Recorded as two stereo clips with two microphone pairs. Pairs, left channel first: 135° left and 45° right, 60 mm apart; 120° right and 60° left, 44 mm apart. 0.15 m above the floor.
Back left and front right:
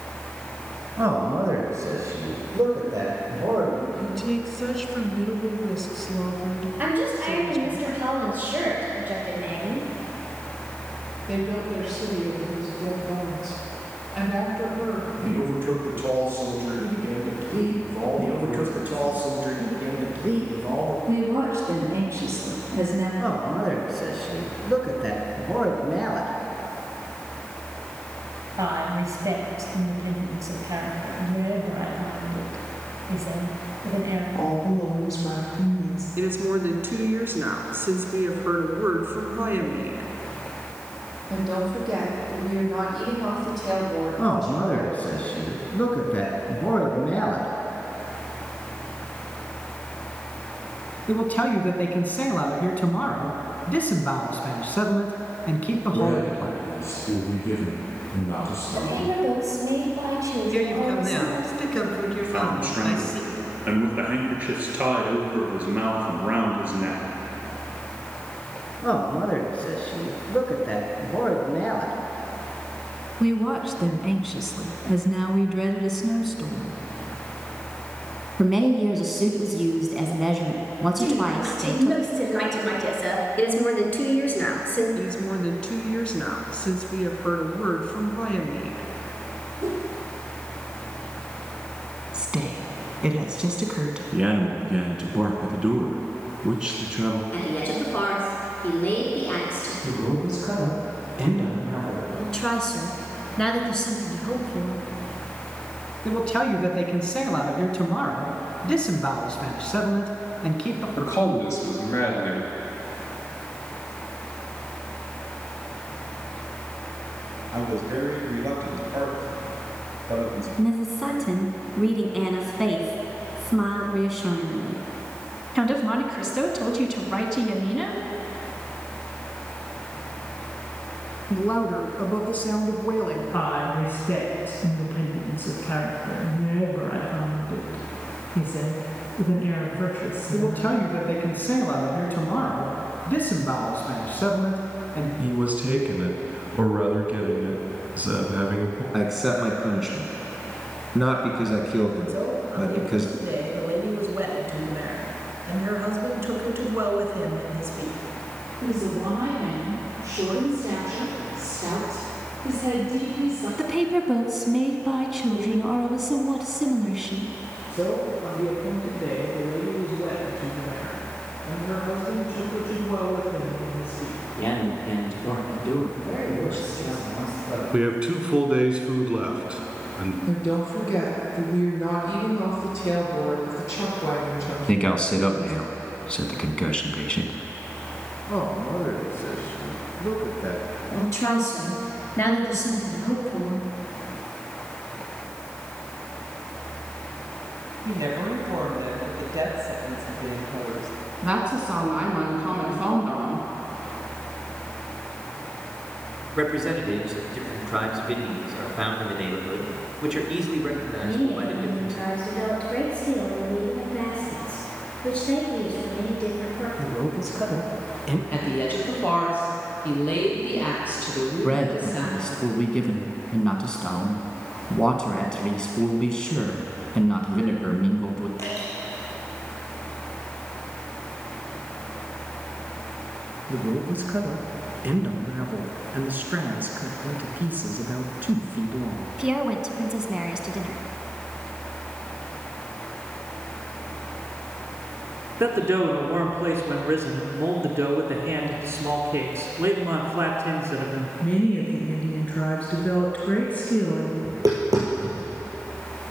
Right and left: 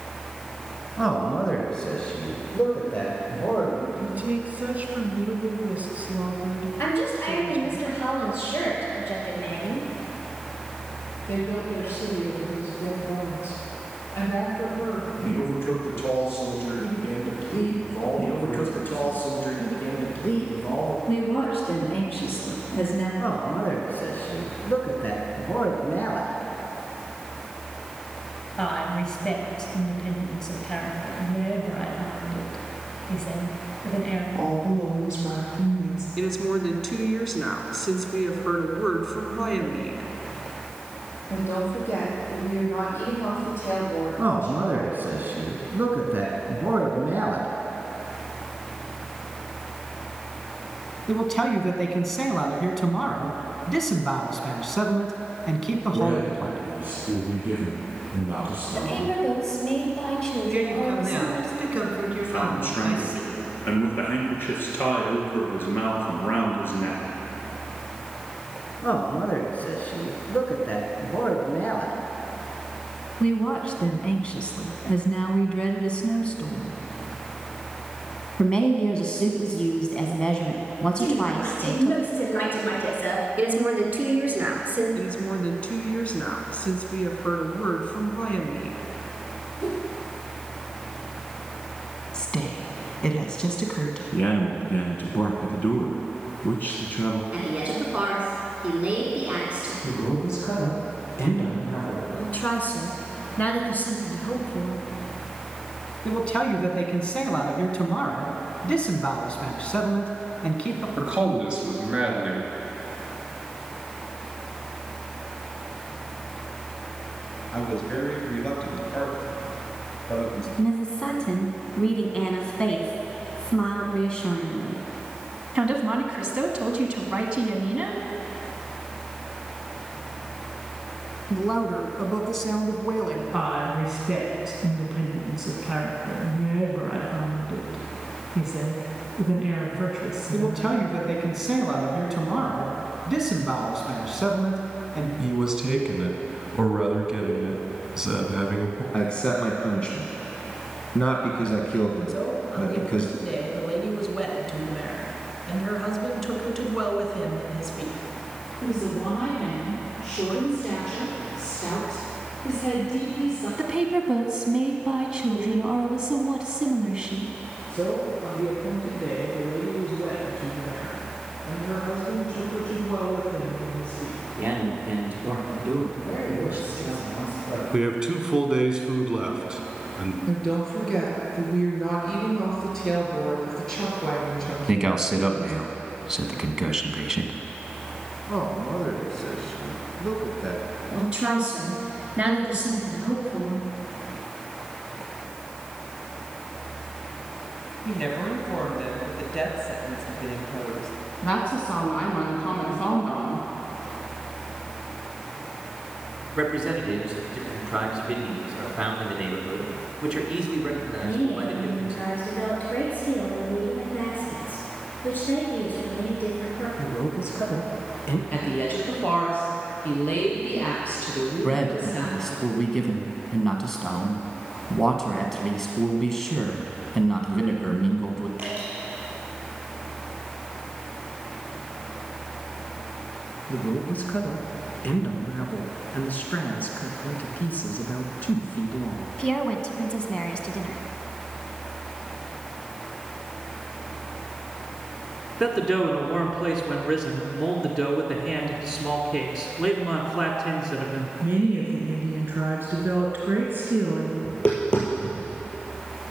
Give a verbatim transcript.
Oh, Mother, says she, look at that. Lord, you take such formidable risks, Lord. I'm just ironing Mister Holland's shirt, objected Maggie. They built their city over these dead bones. And after her, he overtook the tall soldier and began to plead with all. He overtook the tall soldier and began to plead with all. They watched him anxiously, as now. Oh, Mother, says she, look at that horrid mallet. I respect independence of character and wherever I find it, he said, with an air. All below is wrapped in this. It is more than two years now since we have heard a word from Wyoming. And don't forget that we are not eating off the tailboard. Oh, Mother, says she, look at that horrid mallet. They will tell you that they can sail out of here tomorrow, disembowel the Spanish settlement, and keep the whole of the plans will be given. The paper boats made by children. Here you come now. Stick up with your phone. I see. And with the handkerchiefs tied over his mouth and round his neck. Oh, Mother, says she, look at that horrid mallet. We watched them anxiously, as now we dreaded a snowstorm. For many years, a suit was used as a measurement. Once or twice. Take notice tonight, my dear sir. It is more than two years now since. It is more than two years now since we have heard a word from Wyoming. Stay. It has just occurred to me. The animal began to bark at the door, which the traveler. At the edge of the forest, he laid the axe. The rope was cut up and unraveled. Try, sir. Now that there's something to hope for. They will tell you that they can sail out of here tomorrow, disembowel the Spanish settlement, and keep up. Her calmness was maddening. I was very reluctant to part with her, but it was. Missus Sutton, reading Anna's face, smiled reassuringly. Count of Monte Cristo told you to write to Yanina? Louder above the sound of wailing. I respect independence of character wherever I find it, he said, with an air of virtuous. They will tell you that they can sail out of here tomorrow, disembowel the Spanish settlement, and he was taking it, or rather getting it, Zeb having a I accept my punishment. Not because I killed him, so, but because the day the lady was wedded to the married, and her husband took her to dwell with him in his field. He was a one-eyed man, short in stature, stout, his head deeply sunk. The paper boats made by children are of a somewhat similar shape. So, on the appointed day, the lady was wedded to the married, and her husband took her to dwell with him in his field. Yeah, and what do very delicious. We have two full days' food left. And, and don't forget that we are not eating off the tailboard of the chuck wagon. I think I'll sit up now, said the concussion patient. Oh, Mother, says she. Look at that. I'll try some, now that there's something to hope for. He never informed them that the death sentence had been imposed. That's a song I'm uncommon fond on. Representatives of different tribes of Indians are found in the neighborhood, which are easily recognizable by the different tribes developed great skill in weaving of baskets, which they used for many different purposes. The rope was cut up, and at the edge of the forest, he laid the axe to the root bread of the sap. Will be given, and not a stone. Water at least will be sure, and not vinegar mingled with. The rope was cut up and unraveled, and the strands cut into pieces about two feet long. Pierre went to Princess Mary's to dinner. Set the dough in a warm place when risen, mold the dough with the hand into small cakes, lay them on flat tins that have been... Many of the Indian tribes developed great skill in...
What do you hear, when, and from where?
1.0 s a man speaking: 30° right, 1.8 m; by 3.8 s 75° right, 5 m
3.9 s a woman speaking: 55° left, 1.5 m
6.8 s a woman speaking: 110° right, 3.5 m
11.3 s a woman speaking: 130° right, 4 m
15.2 s a man speaking: 100° right, 4 m
18.1 s a man speaking: 100° right, 2.5 m
21.1 s a woman speaking: 85° right, 3.5 m
23.2 s a man speaking: 140° right, 2.5 m
28.6 s a woman speaking: 55° right, 2.5 m
34.4 s a woman speaking: 130° left, 4 m
36.2 s a woman speaking: 35° right, 1.4 m
41.3 s a woman speaking: 135° right, 4.5 m
44.2 s a man speaking: 80° left, 2.5 m
51.1 s a man speaking: 155° left, 1.3 m
55.9 s a man speaking: 100° left, 5 m
58.8 s a woman speaking: 60° right, 3 m
60.5 s a man speaking: 75° left, 2.0 m
62.2 s a man speaking: 110° right, 2.5 m
68.8 s a man speaking: 165° right, 2 m
73.2 s a woman speaking: 145° right, 1.2 m
78.4 s a woman speaking: 135° right, 1.0 m
81.0 s a woman speaking: 140° right, 3 m
83.4 s a woman speaking: 90° left, 1.8 m
85.0 s a woman speaking: 165° right, 1.4 m
89.6 s a whoosh: 80° right, 4 m
92.1 s a woman speaking: 90° right, 1.0 m
94.1 s a man speaking: 120° right, 1.3 m
97.3 s a woman speaking: 100° left, 2 m
99.8 s a man speaking: 115° right, 5 m
102.1 s a woman speaking: 150° right, 2 m
106.0 s a man speaking: 165° right, 1.6 m
111.0 s a man speaking: 120° left, 2.5 m
117.5 s a man speaking: 60° right, 3 m
120.6 s a woman speaking: 140° right, 1.2 m
125.5 s a woman speaking: 70° left, 1.1 m
131.3 s a woman speaking: 155° left, 1.6 m
133.3 s a woman speaking: 135° left, 1.5 m
140.3 s a man speaking: 135° left, 1.7 m
145.2 s a man speaking: 10° right, 1.7 m
148.9 s a man speaking: 135° right, 1.2 m
152.1 s a man speaking: 40° right, 2 m
158.6 s a woman speaking: 75° right, 3.5 m
163.6 s a woman speaking: 45° left, 1.0 m
167.7 s a man speaking: 175° left, 3 m
174.3 s a man speaking: 110° left, 3 m
175.9 s a man speaking: 145° right, 3.5 m
177.7 s a man speaking: 10° left, 1.2 m
180.3 s a woman speaking: 160° left, 3.5 m
184.7 s a man speaking: 110° left, 1.1 m
188.3 s a man speaking: 160° left, 2 m
190.9 s a woman speaking: 120° left, 3 m
197.8 s a woman speaking: 55° right, 2.5 m
201.2 s a woman speaking: 95° right, 1.8 m
206.4 s a man speaking: 30° left, 1.6 m
211.0 s a woman speaking: 160° right, 2.5 m
216.8 s a man speaking: 135° right, 3 m
218.3 s a woman speaking: 170° right, 4 m
221.4 s a man speaking: 170° left, 1.0 m
228.4 s dripping: 120° left, 5.5 m
233.5 s a man speaking: 95° right, 1.5 m
239.2 s a woman speaking: 105° right, 1.1 m
245.4 s a man speaking: 45° right, 1.5 m
251.2 s a woman speaking: 85° left, 2.5 m
254.2 s tapping: 60° right, 4.5 m